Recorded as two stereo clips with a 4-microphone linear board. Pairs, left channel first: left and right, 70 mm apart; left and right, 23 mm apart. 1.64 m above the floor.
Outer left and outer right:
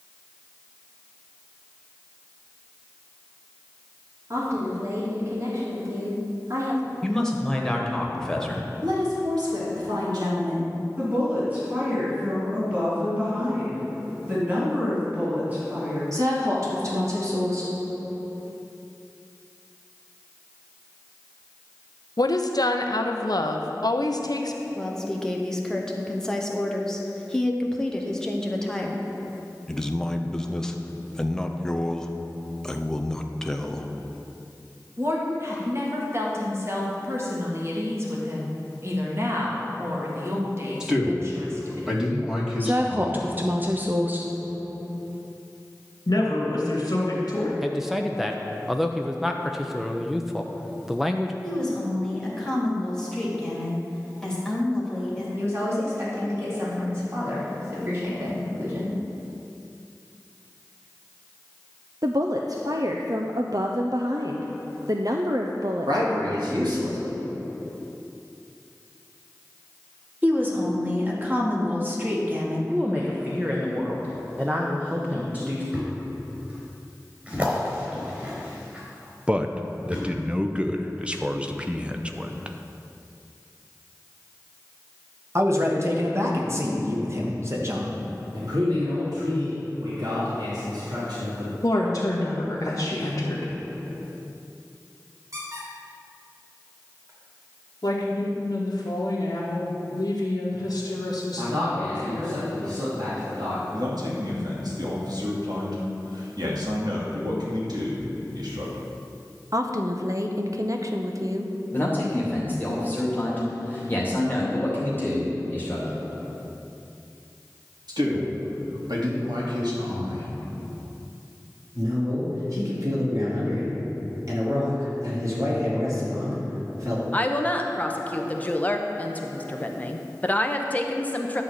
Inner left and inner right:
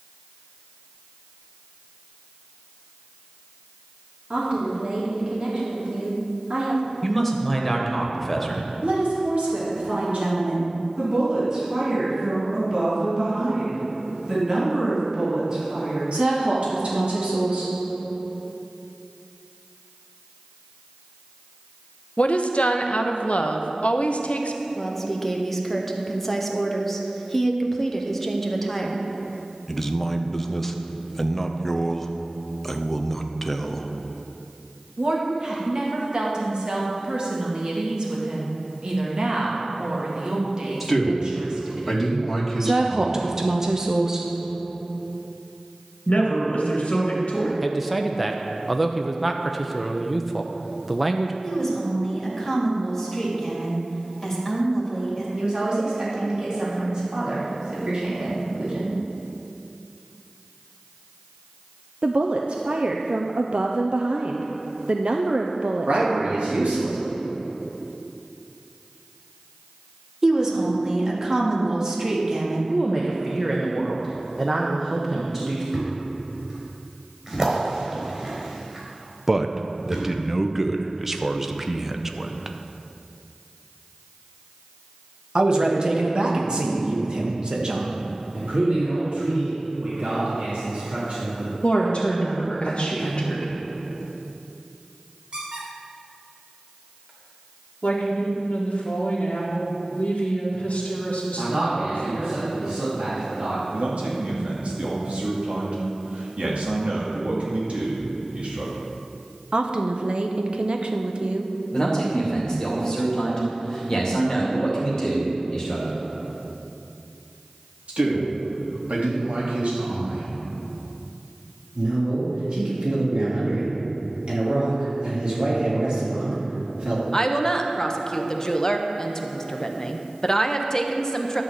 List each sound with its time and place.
4.3 s a woman speaking: 45° right (ahead or behind), 2 m
7.0 s a man speaking: 5° left (ahead or behind), 1.4 m
8.8 s a woman speaking: 75° right (ahead or behind), 2.5 m
11.0 s a woman speaking: 25° right (ahead or behind), 3.5 m
16.1 s a woman speaking: 55° right (ahead or behind), 2.5 m
22.2 s a woman speaking: 70° left (ahead or behind), 0.8 m
24.8 s a woman speaking: 10° left (ahead or behind), 1.1 m
29.7 s a man speaking: 10° left (ahead or behind), 0.6 m
35.0 s a woman speaking: 40° right (ahead or behind), 1.9 m
40.8 s a man speaking: 10° right (ahead or behind), 2.5 m
42.6 s a woman speaking: 30° right (ahead or behind), 0.5 m
46.1 s a man speaking: 75° left (ahead or behind), 2.5 m
47.6 s a man speaking: 5° right (ahead or behind), 0.6 m
51.4 s a woman speaking: 10° left (ahead or behind), 2.5 m
55.4 s a woman speaking: 40° right (ahead or behind), 3.5 m
62.0 s a woman speaking: 60° right (ahead or behind), 0.5 m
65.9 s a man speaking: 85° right, 2.5 m
70.2 s a woman speaking: 30° right (ahead or behind), 1.6 m
72.7 s a woman speaking: 25° right (ahead or behind), 0.9 m
75.7 s a thud: 25° right (ahead or behind), 3.5 m
79.3 s a man speaking: 20° right (ahead or behind), 0.5 m
85.3 s a man speaking: 45° right (ahead or behind), 1.6 m
88.3 s a man speaking: 70° right (ahead or behind), 2.5 m
91.6 s a woman speaking: 55° left (ahead or behind), 1.3 m
95.3 s a squeak: 50° right (ahead or behind), 2.5 m
97.8 s a woman speaking: 70° left (ahead or behind), 1.7 m
101.4 s a man speaking: 70° right (ahead or behind), 3 m
103.7 s a man speaking: 75° right (ahead or behind), 2.5 m
109.5 s a woman speaking: 55° right (ahead or behind), 0.9 m
111.7 s a man speaking: 30° left (ahead or behind), 2 m
117.9 s a man speaking: 85° right, 3 m
121.8 s a man speaking: 50° right (ahead or behind), 3.5 m
127.1 s a woman speaking: 20° left (ahead or behind), 0.8 m